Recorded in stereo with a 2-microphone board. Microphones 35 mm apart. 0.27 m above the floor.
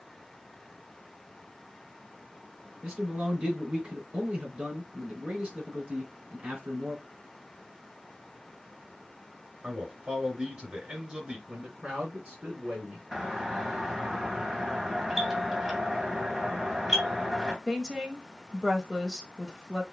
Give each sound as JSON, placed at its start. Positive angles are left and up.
{"t": 2.8, "sound": "a man speaking", "side_deg": -40, "distance_m": 3.0}
{"t": 9.6, "sound": "a man speaking", "side_deg": -35, "distance_m": 2.5}
{"t": 11.5, "sound": "a man speaking", "side_deg": -30, "distance_m": 3.5}
{"t": 13.1, "sound": "a doorbell", "side_deg": -10, "distance_m": 2.5}
{"t": 17.7, "sound": "a woman speaking", "side_deg": -10, "distance_m": 1.0}